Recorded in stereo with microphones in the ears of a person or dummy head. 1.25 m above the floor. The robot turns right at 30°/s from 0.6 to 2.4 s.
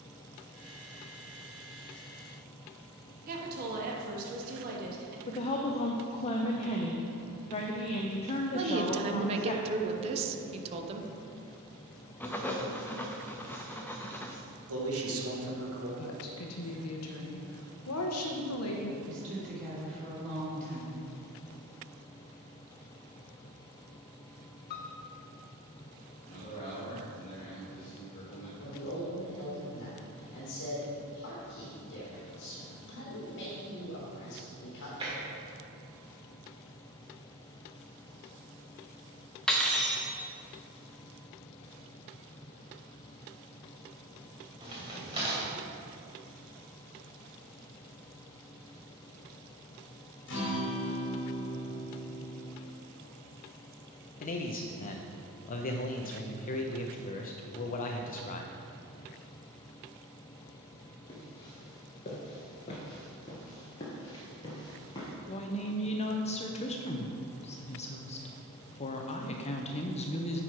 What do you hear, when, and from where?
3.3 s a woman speaking: 50° right (ahead or behind), 1.6 m
5.3 s a woman speaking: 30° left (ahead or behind), 0.6 m
8.5 s a woman speaking: 30° right (ahead or behind), 0.8 m
12.2 s writing: 10° left (ahead or behind), 0.6 m
14.7 s a man speaking: 70° right (ahead or behind), 1.7 m
16.0 s a woman speaking: 75° left (ahead or behind), 0.9 m
19.0 s a woman speaking: 40° right (ahead or behind), 3 m
24.7 s a piano: 50° left (ahead or behind), 0.6 m
26.3 s a man speaking: 35° left (ahead or behind), 1.6 m
28.6 s a man speaking: 60° left (ahead or behind), 2.5 m
35.0 s tapping: 30° right (ahead or behind), 1.9 m
39.5 s cutlery clinking: centre (ahead or behind), 0.6 m
44.6 s a crack: 25° right (ahead or behind), 1.9 m
50.3 s a guitar: 70° left (ahead or behind), 2 m
54.2 s a man speaking: 40° left (ahead or behind), 0.7 m
61.1 s footsteps: 15° left (ahead or behind), 1.3 m; by 65.1 s 20° left (ahead or behind), 2 m
65.3 s a woman speaking: 30° left (ahead or behind), 0.8 m